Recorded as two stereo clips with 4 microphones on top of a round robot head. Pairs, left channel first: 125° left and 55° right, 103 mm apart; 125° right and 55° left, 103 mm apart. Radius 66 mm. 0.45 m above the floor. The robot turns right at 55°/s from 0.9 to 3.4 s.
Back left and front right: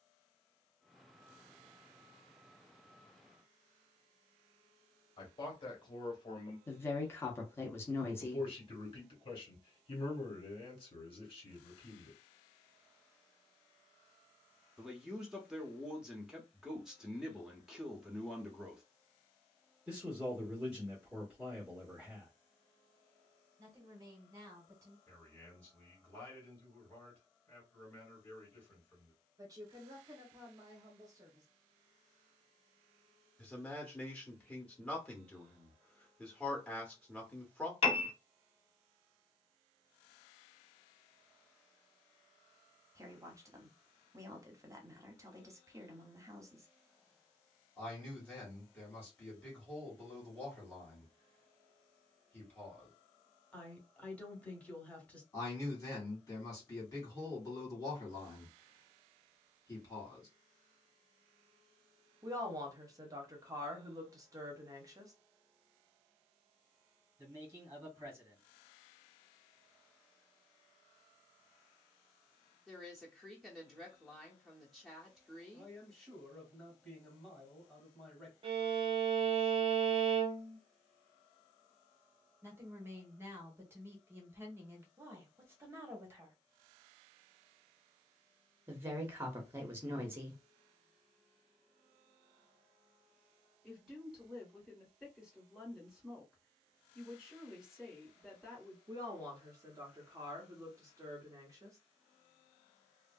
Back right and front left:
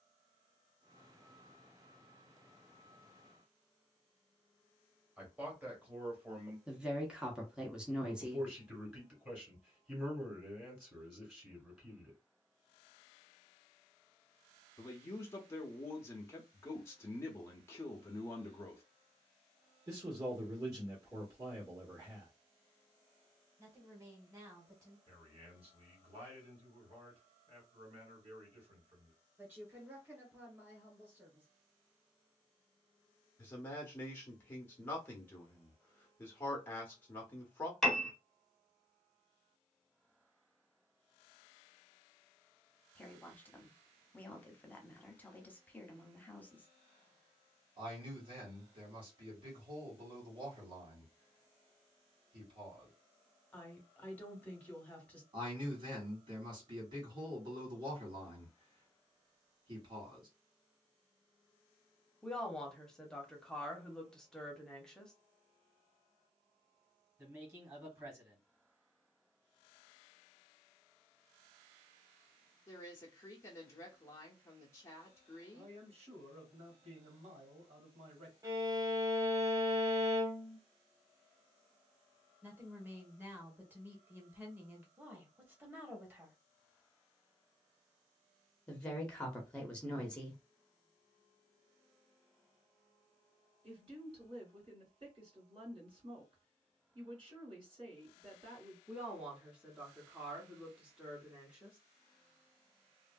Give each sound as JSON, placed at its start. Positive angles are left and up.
{"t": 5.2, "sound": "a man speaking", "azimuth_deg": 125, "distance_m": 1.7}
{"t": 6.7, "sound": "a woman speaking", "azimuth_deg": 125, "distance_m": 0.8}
{"t": 8.1, "sound": "a man speaking", "azimuth_deg": 135, "distance_m": 1.8}
{"t": 14.8, "sound": "a man speaking", "azimuth_deg": -135, "distance_m": 0.7}
{"t": 19.9, "sound": "a man speaking", "azimuth_deg": 25, "distance_m": 1.5}
{"t": 23.6, "sound": "a woman speaking", "azimuth_deg": -5, "distance_m": 1.6}
{"t": 25.1, "sound": "a man speaking", "azimuth_deg": 60, "distance_m": 2.0}
{"t": 29.4, "sound": "a woman speaking", "azimuth_deg": -10, "distance_m": 1.9}
{"t": 33.4, "sound": "a man speaking", "azimuth_deg": -165, "distance_m": 1.0}
{"t": 37.8, "sound": "a piano", "azimuth_deg": 145, "distance_m": 1.1}
{"t": 43.0, "sound": "a woman speaking", "azimuth_deg": -70, "distance_m": 0.9}
{"t": 47.8, "sound": "a man speaking", "azimuth_deg": 60, "distance_m": 1.9}
{"t": 53.5, "sound": "a woman speaking", "azimuth_deg": -175, "distance_m": 1.4}
{"t": 55.3, "sound": "a man speaking", "azimuth_deg": 70, "distance_m": 1.9}
{"t": 62.2, "sound": "a woman speaking", "azimuth_deg": -45, "distance_m": 1.0}
{"t": 67.2, "sound": "a man speaking", "azimuth_deg": 0, "distance_m": 1.9}
{"t": 72.7, "sound": "a woman speaking", "azimuth_deg": -145, "distance_m": 0.9}
{"t": 75.5, "sound": "a man speaking", "azimuth_deg": 45, "distance_m": 1.7}
{"t": 78.4, "sound": "a violin", "azimuth_deg": -5, "distance_m": 0.7}
{"t": 82.4, "sound": "a woman speaking", "azimuth_deg": 0, "distance_m": 1.2}
{"t": 85.0, "sound": "a woman speaking", "azimuth_deg": -5, "distance_m": 1.4}
{"t": 88.7, "sound": "a woman speaking", "azimuth_deg": -65, "distance_m": 0.8}
{"t": 93.6, "sound": "a woman speaking", "azimuth_deg": 35, "distance_m": 2.0}
{"t": 98.9, "sound": "a woman speaking", "azimuth_deg": -15, "distance_m": 1.6}